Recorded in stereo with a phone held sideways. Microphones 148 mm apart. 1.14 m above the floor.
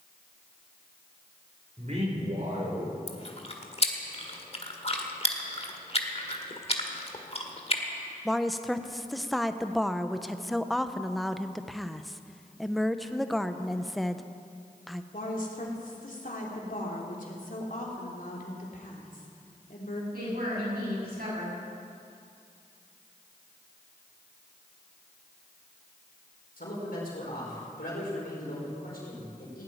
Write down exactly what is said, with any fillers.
Meanwhile, Marius thrust aside the bar which had so often allowed him to pass, emerged from the garden, and said, I... Marius thrust aside the bar which had so often allowed him to pass, emerged... They were indeed discovered. Some of the bets were off, but others remained an open question, and each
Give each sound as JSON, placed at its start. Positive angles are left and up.
{"t": 1.8, "sound": "a man speaking", "side_deg": -45, "distance_m": 4.0}
{"t": 3.1, "sound": "chewing", "side_deg": 45, "distance_m": 1.6}
{"t": 8.2, "sound": "a woman speaking", "side_deg": 0, "distance_m": 0.7}
{"t": 15.1, "sound": "a woman speaking", "side_deg": 65, "distance_m": 3.0}
{"t": 20.1, "sound": "a woman speaking", "side_deg": -80, "distance_m": 8.0}
{"t": 26.6, "sound": "a man speaking", "side_deg": 80, "distance_m": 5.0}